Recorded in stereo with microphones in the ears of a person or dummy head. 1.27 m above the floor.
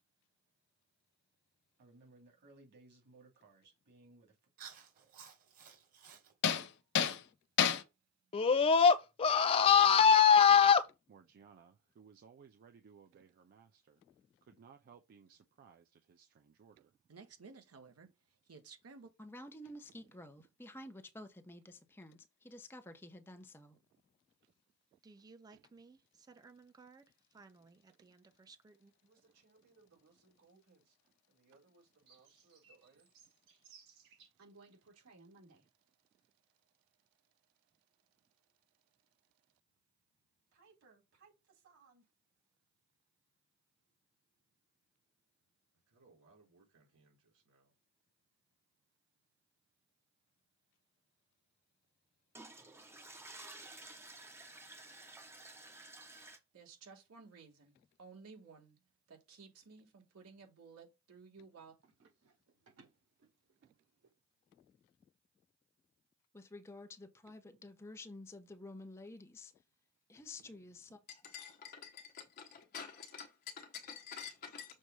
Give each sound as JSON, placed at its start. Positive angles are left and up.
{"t": 1.8, "sound": "a man speaking", "side_deg": -65, "distance_m": 2.5}
{"t": 4.6, "sound": "chewing", "side_deg": -45, "distance_m": 2.0}
{"t": 6.4, "sound": "hammering", "side_deg": 70, "distance_m": 0.9}
{"t": 8.3, "sound": "a scream", "side_deg": 40, "distance_m": 0.7}
{"t": 11.1, "sound": "a man speaking", "side_deg": -45, "distance_m": 0.6}
{"t": 17.1, "sound": "a woman speaking", "side_deg": -75, "distance_m": 1.5}
{"t": 19.2, "sound": "a woman speaking", "side_deg": 15, "distance_m": 1.0}
{"t": 25.0, "sound": "a woman speaking", "side_deg": -15, "distance_m": 0.9}
{"t": 29.0, "sound": "a man speaking", "side_deg": -80, "distance_m": 4.5}
{"t": 32.1, "sound": "a bird", "side_deg": -70, "distance_m": 1.8}
{"t": 34.4, "sound": "a woman speaking", "side_deg": -90, "distance_m": 3.5}
{"t": 40.5, "sound": "a woman speaking", "side_deg": -80, "distance_m": 4.5}
{"t": 45.7, "sound": "a man speaking", "side_deg": -70, "distance_m": 4.0}
{"t": 52.4, "sound": "a toilet flushing", "side_deg": -15, "distance_m": 0.9}
{"t": 56.5, "sound": "a woman speaking", "side_deg": -75, "distance_m": 2.5}
{"t": 61.8, "sound": "running footsteps", "side_deg": -65, "distance_m": 3.5}
{"t": 66.3, "sound": "a woman speaking", "side_deg": 20, "distance_m": 1.1}
{"t": 71.1, "sound": "cutlery clinking", "side_deg": 50, "distance_m": 1.2}